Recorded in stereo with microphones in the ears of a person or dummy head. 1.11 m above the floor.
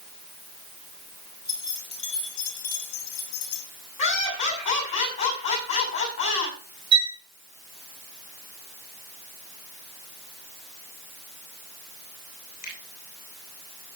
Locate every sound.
1.4 s keys jangling: 20° left (ahead or behind), 2.5 m; by 3.7 s 50° left (ahead or behind), 2.5 m
4.0 s laughter: 30° left (ahead or behind), 7.5 m
6.9 s a violin: 25° right (ahead or behind), 1.9 m
12.6 s a finger snap: 40° left (ahead or behind), 7.5 m